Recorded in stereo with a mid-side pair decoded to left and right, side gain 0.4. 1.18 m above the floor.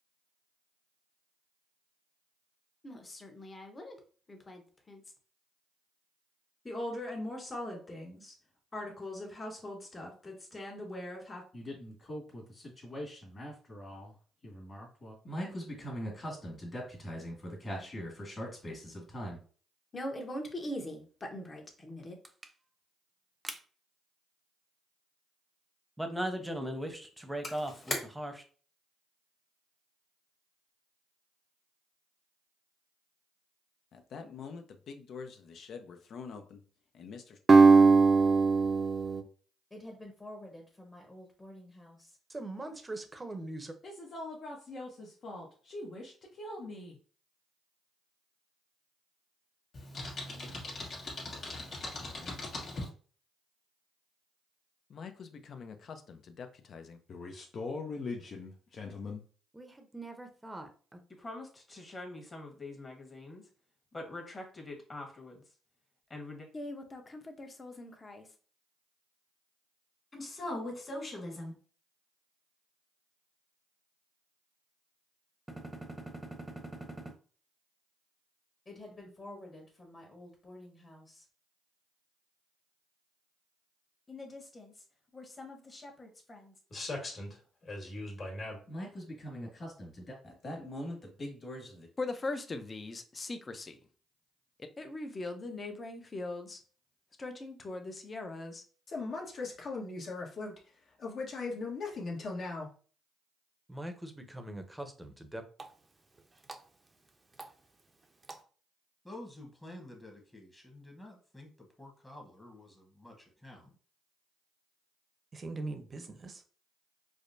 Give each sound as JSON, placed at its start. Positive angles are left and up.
{"t": 2.8, "sound": "a woman speaking", "azimuth_deg": 30, "distance_m": 1.0}
{"t": 6.7, "sound": "a woman speaking", "azimuth_deg": 35, "distance_m": 1.8}
{"t": 11.5, "sound": "a man speaking", "azimuth_deg": 40, "distance_m": 1.9}
{"t": 15.2, "sound": "a man speaking", "azimuth_deg": 40, "distance_m": 2.0}
{"t": 19.9, "sound": "a woman speaking", "azimuth_deg": 40, "distance_m": 1.0}
{"t": 22.2, "sound": "crushing", "azimuth_deg": -15, "distance_m": 0.6}
{"t": 26.0, "sound": "a man speaking", "azimuth_deg": 0, "distance_m": 0.9}
{"t": 27.4, "sound": "a camera shutter", "azimuth_deg": 40, "distance_m": 1.4}
{"t": 33.9, "sound": "a man speaking", "azimuth_deg": 70, "distance_m": 0.6}
{"t": 37.5, "sound": "a guitar", "azimuth_deg": -35, "distance_m": 0.6}
{"t": 39.7, "sound": "a woman speaking", "azimuth_deg": 25, "distance_m": 1.0}
{"t": 42.3, "sound": "a man speaking", "azimuth_deg": -20, "distance_m": 0.7}
{"t": 43.8, "sound": "a woman speaking", "azimuth_deg": 55, "distance_m": 0.9}
{"t": 49.7, "sound": "typing on a keyboard", "azimuth_deg": 60, "distance_m": 1.5}
{"t": 54.9, "sound": "a man speaking", "azimuth_deg": 60, "distance_m": 0.6}
{"t": 57.1, "sound": "a man speaking", "azimuth_deg": 50, "distance_m": 0.5}
{"t": 59.5, "sound": "a woman speaking", "azimuth_deg": -10, "distance_m": 0.7}
{"t": 61.1, "sound": "a woman speaking", "azimuth_deg": 35, "distance_m": 1.4}
{"t": 66.5, "sound": "a woman speaking", "azimuth_deg": 35, "distance_m": 0.8}
{"t": 70.1, "sound": "a woman speaking", "azimuth_deg": 35, "distance_m": 1.9}
{"t": 75.5, "sound": "a gunshot", "azimuth_deg": -10, "distance_m": 0.8}
{"t": 78.7, "sound": "a woman speaking", "azimuth_deg": 40, "distance_m": 1.5}
{"t": 84.1, "sound": "a woman speaking", "azimuth_deg": 30, "distance_m": 1.3}
{"t": 86.7, "sound": "a man speaking", "azimuth_deg": 45, "distance_m": 1.6}
{"t": 88.7, "sound": "a man speaking", "azimuth_deg": 35, "distance_m": 2.0}
{"t": 90.2, "sound": "a man speaking", "azimuth_deg": 40, "distance_m": 1.8}
{"t": 92.0, "sound": "a man speaking", "azimuth_deg": 35, "distance_m": 0.6}
{"t": 94.8, "sound": "a woman speaking", "azimuth_deg": 35, "distance_m": 0.8}
{"t": 98.9, "sound": "a man speaking", "azimuth_deg": 60, "distance_m": 1.2}
{"t": 103.7, "sound": "a man speaking", "azimuth_deg": -5, "distance_m": 0.7}
{"t": 105.6, "sound": "a running tap", "azimuth_deg": -20, "distance_m": 0.6}
{"t": 109.0, "sound": "a man speaking", "azimuth_deg": 15, "distance_m": 1.1}
{"t": 115.3, "sound": "a woman speaking", "azimuth_deg": -35, "distance_m": 0.7}